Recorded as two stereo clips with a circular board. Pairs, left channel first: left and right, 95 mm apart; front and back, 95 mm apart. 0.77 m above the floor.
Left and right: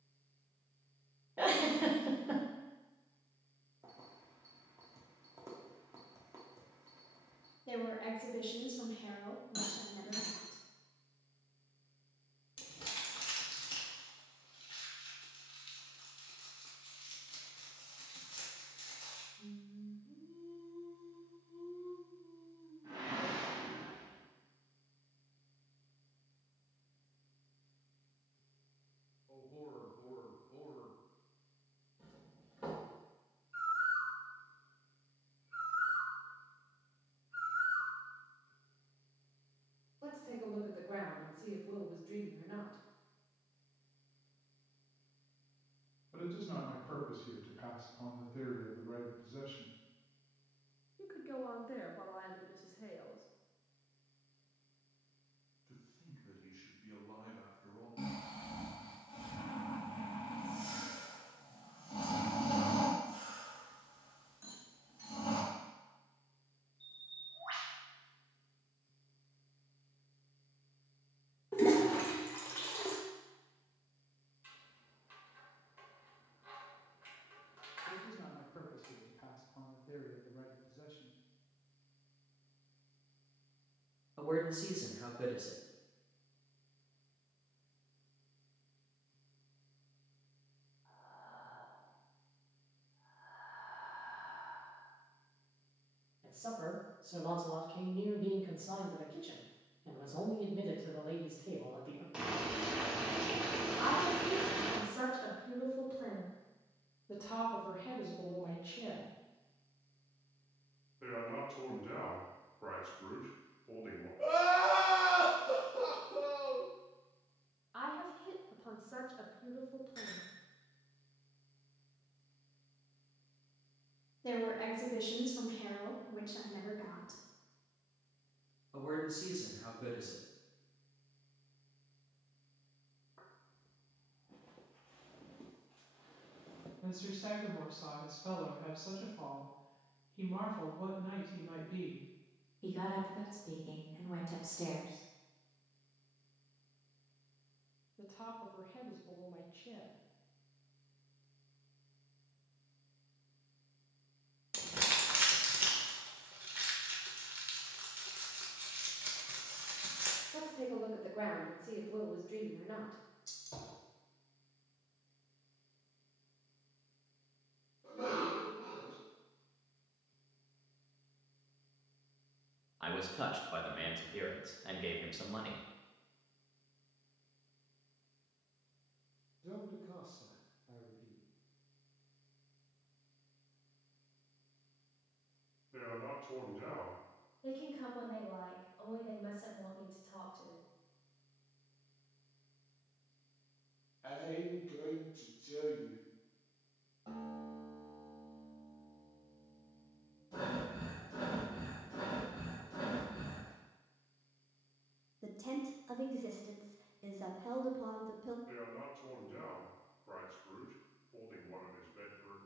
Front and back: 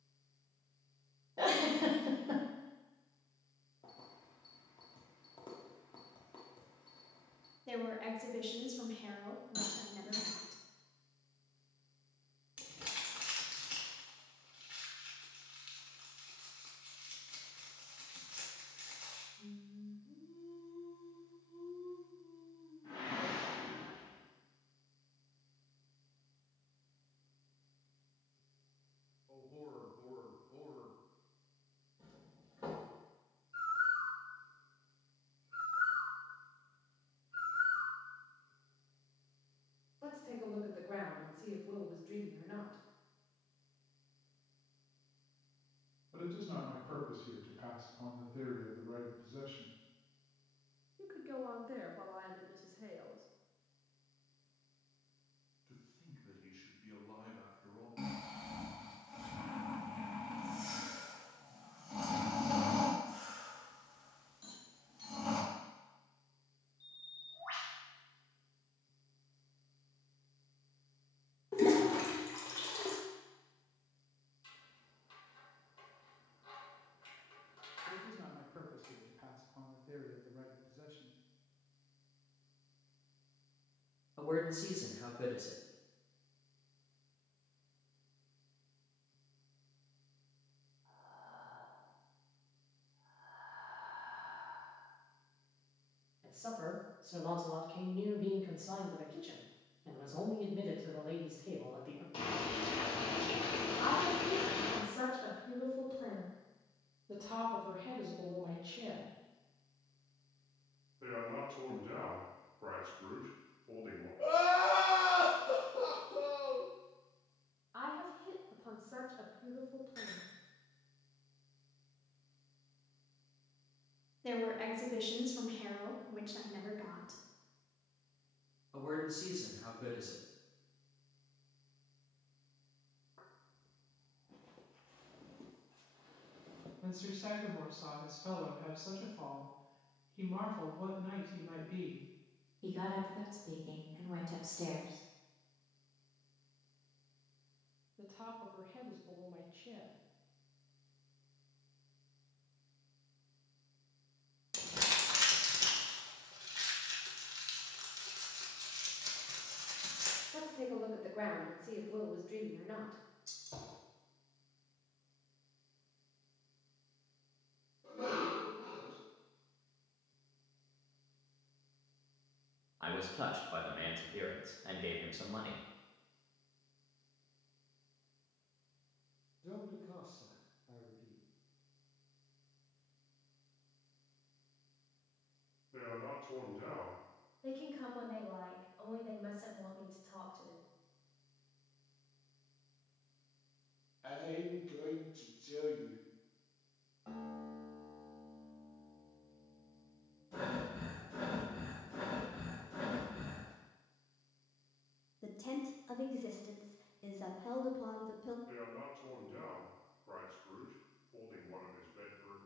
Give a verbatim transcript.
There were exhibitions from Harrow, which I've never been at. Oh, horror, horror, horror. Let's take a look at the ground and see if Will was dreaming or not. But it is not my purpose here to pass upon the theory of the right of possession. You could go on there while I am at Missus Hale's. To think that he should be alive after all. But it is not my purpose here to pass upon the theory of the right of possession. A Word in Season, how good is it? At supper, Sir Launcelot came near being consigned to the kitchen, and was only admitted to the ladies' table at the... I was here, and such a beautiful plan. The top of her head is below my chin. They are not torn down, cried Scrooge, holding one. I have hit upon such a beautiful plan. There were exhibitions from Harrow, which I never got. A Word in Season, how good is it? When Sir Sagramore saw his fellow have such a fall, he marvelled what knight he might be. He got up without speaking, and went upstairs. The top of her head is below my chin. Let's take a look at the ground and see if Will was dreaming or not. I was touched by the man's appearance, and gave him some money. Dom de Casa, I repeat. They are not torn down. They can come when they like, only they mustn't want me to talk to them. I'm going to tell you. The tent of existence is upheld upon the pil- They are not torn down, cried Scrooge, holding one of his bed curtains.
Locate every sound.
1.4 s a giggle: 155° right, 0.5 m
3.8 s keys jangling: 35° right, 0.7 m
7.7 s a woman speaking: 90° left, 0.7 m
9.6 s a rattle: 10° right, 1.4 m
12.6 s crumpling: 100° left, 0.7 m
19.4 s singing: 25° right, 1.7 m
22.8 s a whoosh: 45° right, 1.1 m
29.3 s a man speaking: 60° left, 1.2 m
32.0 s a doorbell: 165° right, 1.7 m
33.5 s a bird: 150° right, 0.9 m
40.0 s a woman speaking: 90° right, 1.7 m
46.1 s a man speaking: 175° left, 1.5 m
51.0 s a woman speaking: 135° left, 0.5 m
55.7 s a man speaking: 80° right, 1.2 m
58.0 s snoring: 90° left, 0.6 m
64.4 s a rattle: 150° right, 1.1 m
66.8 s a bird: 65° right, 1.1 m
71.5 s a toilet flushing: 40° left, 0.5 m
74.4 s scissors: 25° right, 0.7 m
77.9 s a man speaking: 125° left, 0.7 m
84.2 s a man speaking: 30° right, 0.6 m
90.8 s breathing: 160° left, 0.9 m
96.2 s a man speaking: 100° right, 1.2 m
102.1 s boiling: 10° right, 0.6 m
103.8 s a woman speaking: 20° right, 2.0 m
107.1 s a woman speaking: 150° left, 1.0 m
111.0 s a man speaking: 175° right, 1.1 m
114.2 s crying: 5° right, 0.9 m
117.7 s a woman speaking: 165° right, 0.7 m
120.0 s a clink: 50° left, 1.1 m
124.2 s a woman speaking: 90° left, 0.8 m
128.7 s a man speaking: 95° right, 2.0 m
133.2 s footsteps: 15° left, 1.0 m; by 136.7 s 170° left, 1.4 m
136.8 s a woman speaking: 120° right, 1.5 m
142.6 s a woman speaking: 145° left, 1.3 m
148.0 s a woman speaking: 130° left, 0.6 m
154.5 s crumpling: 150° right, 0.5 m
160.3 s a woman speaking: 85° right, 1.4 m
163.3 s a gunshot: 130° left, 0.6 m
167.8 s a cough: 40° left, 1.2 m
172.8 s a man speaking: 170° right, 0.6 m
179.4 s a man speaking: 55° right, 0.5 m
185.7 s a man speaking: 15° right, 1.1 m
187.4 s a woman speaking: 75° left, 1.1 m
194.0 s a man speaking: 65° left, 1.0 m
197.1 s a guitar: 105° right, 1.4 m
200.3 s breathing: 55° left, 1.0 m
205.2 s a woman speaking: 45° right, 0.5 m
208.4 s a man speaking: 25° right, 1.3 m